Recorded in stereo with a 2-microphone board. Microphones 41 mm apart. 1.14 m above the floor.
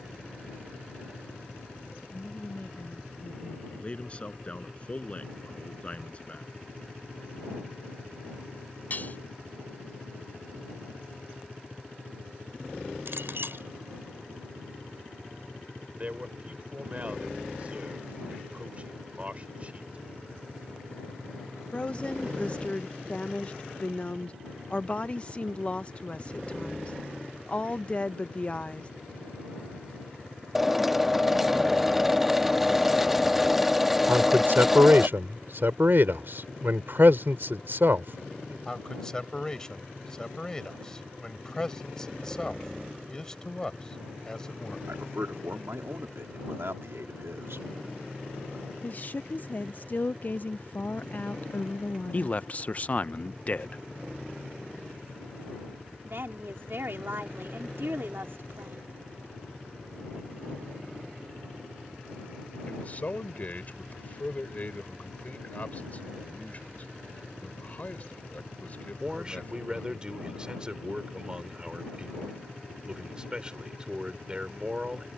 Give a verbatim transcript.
Laid himself down at full length on Old Diamond's back. There were few formalities observed when approaching the Martian chief. Frozen, blistered, famished, benumbed, our bodies seemed lost to us at times, all dead but the eyes. How could separation separate us when presence itself? How could separation separate us when presence itself is to us, as it were? I prefer to form my own opinion without the aid of his. He shook his head, still gazing far out over the water. He left Sir Simon dead. Then he is very lively and dearly loves to play. He was so engaged with the further aid of a complete absence of illusions that the highest effect was given. Or should we rather do intensive work among our people, looking especially toward their moral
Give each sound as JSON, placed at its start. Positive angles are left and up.
{"t": 2.1, "sound": "a woman speaking", "side_deg": 50}
{"t": 3.7, "sound": "a man speaking", "side_deg": 30}
{"t": 8.9, "sound": "dishes clattering", "side_deg": 45}
{"t": 13.1, "sound": "a clink", "side_deg": -65}
{"t": 16.0, "sound": "a man speaking", "side_deg": -35}
{"t": 21.7, "sound": "a woman speaking", "side_deg": 30}
{"t": 30.6, "sound": "a drill", "side_deg": -5}
{"t": 34.1, "sound": "a man speaking", "side_deg": -60}
{"t": 38.6, "sound": "a man speaking", "side_deg": 15}
{"t": 44.9, "sound": "a man speaking", "side_deg": -80}
{"t": 48.8, "sound": "a woman speaking", "side_deg": 45}
{"t": 52.1, "sound": "a man speaking", "side_deg": 35}
{"t": 56.0, "sound": "a woman speaking", "side_deg": -65}
{"t": 62.7, "sound": "a man speaking", "side_deg": 40}
{"t": 69.0, "sound": "a man speaking", "side_deg": -20}